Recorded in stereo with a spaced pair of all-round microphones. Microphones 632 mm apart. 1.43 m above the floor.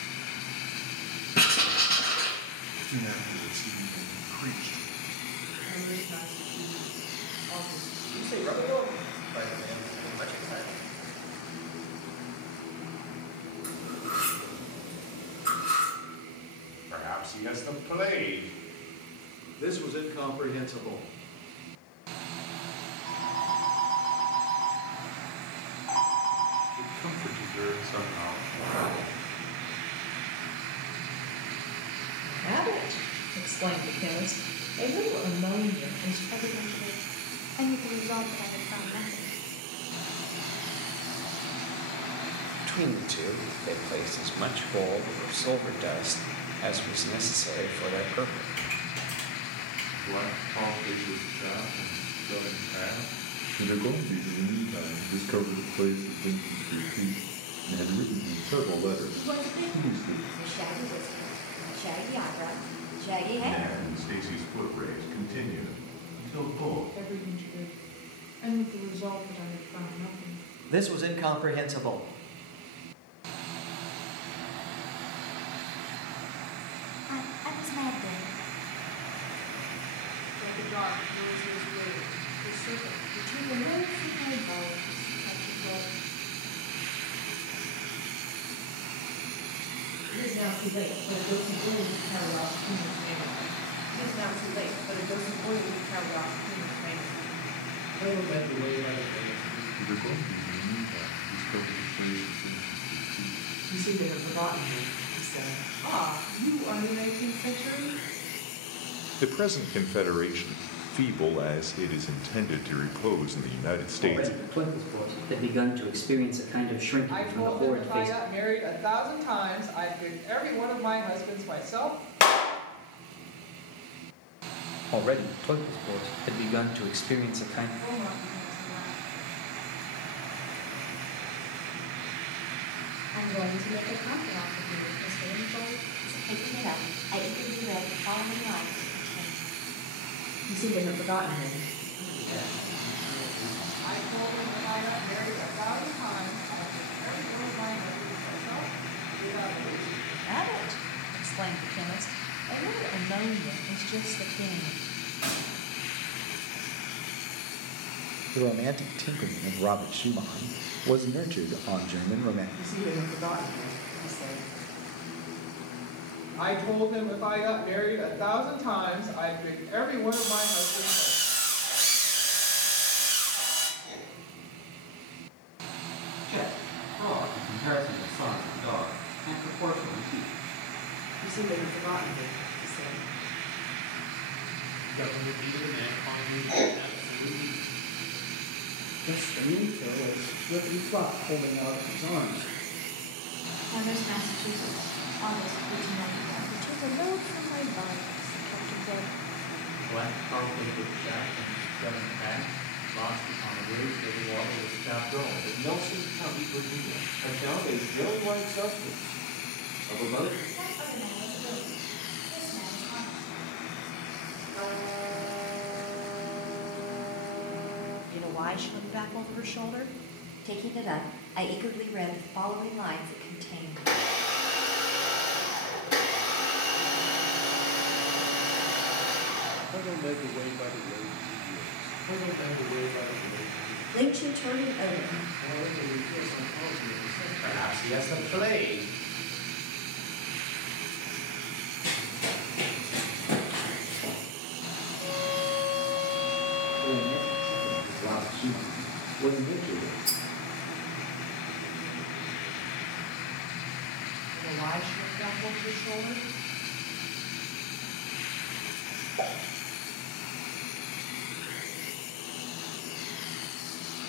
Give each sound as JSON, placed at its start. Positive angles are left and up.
{"t": 1.4, "sound": "writing", "side_deg": 15, "distance_m": 0.9}
{"t": 2.9, "sound": "a man speaking", "side_deg": -55, "distance_m": 0.6}
{"t": 5.7, "sound": "a woman speaking", "side_deg": 80, "distance_m": 2.5}
{"t": 8.0, "sound": "a man speaking", "side_deg": -70, "distance_m": 1.1}
{"t": 13.6, "sound": "cutlery clinking", "side_deg": 70, "distance_m": 2.0}
{"t": 16.9, "sound": "a man speaking", "side_deg": 50, "distance_m": 1.1}
{"t": 19.6, "sound": "a man speaking", "side_deg": 30, "distance_m": 1.0}
{"t": 23.1, "sound": "a phone ringing", "side_deg": 65, "distance_m": 2.5}
{"t": 26.8, "sound": "a man speaking", "side_deg": -25, "distance_m": 0.6}
{"t": 28.4, "sound": "a whoosh", "side_deg": -65, "distance_m": 0.5}
{"t": 32.2, "sound": "a woman speaking", "side_deg": -15, "distance_m": 0.8}
{"t": 36.3, "sound": "a woman speaking", "side_deg": 50, "distance_m": 0.6}
{"t": 42.7, "sound": "a man speaking", "side_deg": -70, "distance_m": 0.6}
{"t": 48.5, "sound": "a pop", "side_deg": 25, "distance_m": 1.3}
{"t": 49.9, "sound": "a man speaking", "side_deg": 15, "distance_m": 1.3}
{"t": 53.6, "sound": "a man speaking", "side_deg": -70, "distance_m": 0.6}
{"t": 59.1, "sound": "a woman speaking", "side_deg": -55, "distance_m": 0.7}
{"t": 63.4, "sound": "a man speaking", "side_deg": 60, "distance_m": 2.0}
{"t": 67.0, "sound": "a woman speaking", "side_deg": 70, "distance_m": 1.5}
{"t": 70.7, "sound": "a man speaking", "side_deg": -45, "distance_m": 0.5}
{"t": 77.1, "sound": "a woman speaking", "side_deg": 35, "distance_m": 0.6}
{"t": 80.4, "sound": "a woman speaking", "side_deg": 55, "distance_m": 1.1}
{"t": 83.1, "sound": "a woman speaking", "side_deg": 40, "distance_m": 1.5}
{"t": 90.1, "sound": "a woman speaking", "side_deg": 70, "distance_m": 2.0}
{"t": 93.9, "sound": "a woman speaking", "side_deg": 80, "distance_m": 2.0}
{"t": 98.0, "sound": "a man speaking", "side_deg": 85, "distance_m": 1.7}
{"t": 99.8, "sound": "a man speaking", "side_deg": 55, "distance_m": 0.6}
{"t": 103.7, "sound": "a woman speaking", "side_deg": -35, "distance_m": 0.8}
{"t": 105.8, "sound": "a woman speaking", "side_deg": 50, "distance_m": 2.5}
{"t": 109.2, "sound": "a man speaking", "side_deg": 85, "distance_m": 0.6}
{"t": 114.0, "sound": "a man speaking", "side_deg": -25, "distance_m": 0.6}
{"t": 117.1, "sound": "a woman speaking", "side_deg": -50, "distance_m": 0.9}
{"t": 122.2, "sound": "a clap", "side_deg": 85, "distance_m": 0.6}
{"t": 124.9, "sound": "a man speaking", "side_deg": 65, "distance_m": 0.6}
{"t": 127.8, "sound": "a woman speaking", "side_deg": 65, "distance_m": 2.0}
{"t": 133.1, "sound": "a woman speaking", "side_deg": 75, "distance_m": 1.2}
{"t": 136.2, "sound": "a woman speaking", "side_deg": -45, "distance_m": 1.0}
{"t": 140.5, "sound": "a woman speaking", "side_deg": 5, "distance_m": 0.9}
{"t": 141.9, "sound": "a man speaking", "side_deg": 55, "distance_m": 1.8}
{"t": 143.8, "sound": "a woman speaking", "side_deg": 85, "distance_m": 1.9}
{"t": 150.1, "sound": "a woman speaking", "side_deg": 45, "distance_m": 0.6}
{"t": 155.2, "sound": "a gunshot", "side_deg": -45, "distance_m": 1.2}
{"t": 158.3, "sound": "a man speaking", "side_deg": -70, "distance_m": 0.5}
{"t": 162.6, "sound": "a woman speaking", "side_deg": 5, "distance_m": 0.9}
{"t": 166.4, "sound": "a woman speaking", "side_deg": 40, "distance_m": 1.2}
{"t": 170.1, "sound": "a drill", "side_deg": -80, "distance_m": 1.0}
{"t": 173.8, "sound": "writing", "side_deg": 45, "distance_m": 1.7}
{"t": 176.3, "sound": "a man speaking", "side_deg": -30, "distance_m": 0.9}
{"t": 181.2, "sound": "a woman speaking", "side_deg": 70, "distance_m": 1.6}
{"t": 184.9, "sound": "a man speaking", "side_deg": -40, "distance_m": 1.0}
{"t": 186.5, "sound": "writing", "side_deg": 55, "distance_m": 1.0}
{"t": 189.0, "sound": "a man speaking", "side_deg": 70, "distance_m": 0.8}
{"t": 193.7, "sound": "a woman speaking", "side_deg": -35, "distance_m": 1.2}
{"t": 196.5, "sound": "a woman speaking", "side_deg": 75, "distance_m": 0.6}
{"t": 199.8, "sound": "a man speaking", "side_deg": 80, "distance_m": 1.4}
{"t": 205.1, "sound": "a man speaking", "side_deg": 65, "distance_m": 1.2}
{"t": 210.6, "sound": "a woman speaking", "side_deg": 55, "distance_m": 1.5}
{"t": 214.5, "sound": "a trumpet", "side_deg": -50, "distance_m": 1.5}
{"t": 218.1, "sound": "a man speaking", "side_deg": 50, "distance_m": 0.5}
{"t": 220.4, "sound": "a woman speaking", "side_deg": 45, "distance_m": 0.9}
{"t": 223.8, "sound": "a blender", "side_deg": 50, "distance_m": 1.0}
{"t": 229.7, "sound": "a man speaking", "side_deg": -10, "distance_m": 0.7}
{"t": 232.1, "sound": "a man speaking", "side_deg": 40, "distance_m": 1.2}
{"t": 233.9, "sound": "a woman speaking", "side_deg": 80, "distance_m": 1.3}
{"t": 235.4, "sound": "a man speaking", "side_deg": 85, "distance_m": 2.0}
{"t": 237.4, "sound": "a man speaking", "side_deg": -55, "distance_m": 0.9}
{"t": 241.8, "sound": "running footsteps", "side_deg": 35, "distance_m": 2.0}
{"t": 245.0, "sound": "a violin", "side_deg": 60, "distance_m": 0.6}
{"t": 246.8, "sound": "a man speaking", "side_deg": 25, "distance_m": 0.8}
{"t": 250.1, "sound": "a rattle", "side_deg": 85, "distance_m": 1.4}
{"t": 254.3, "sound": "a man speaking", "side_deg": 80, "distance_m": 2.5}
{"t": 259.2, "sound": "a pop", "side_deg": -20, "distance_m": 0.9}